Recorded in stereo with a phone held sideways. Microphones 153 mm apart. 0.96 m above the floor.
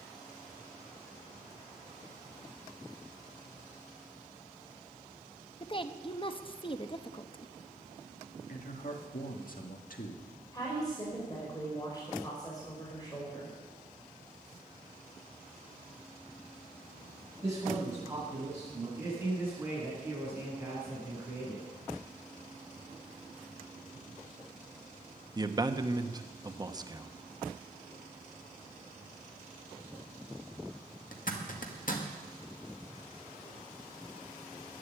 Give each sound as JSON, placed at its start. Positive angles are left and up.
{"t": 5.6, "sound": "a woman speaking", "side_deg": 35, "distance_m": 0.9}
{"t": 8.5, "sound": "a man speaking", "side_deg": 65, "distance_m": 2.0}
{"t": 10.5, "sound": "a woman speaking", "side_deg": 25, "distance_m": 4.5}
{"t": 17.4, "sound": "a man speaking", "side_deg": -20, "distance_m": 7.5}
{"t": 19.0, "sound": "a man speaking", "side_deg": -15, "distance_m": 8.5}
{"t": 25.4, "sound": "a man speaking", "side_deg": -25, "distance_m": 1.0}
{"t": 31.1, "sound": "a zipper", "side_deg": 60, "distance_m": 1.8}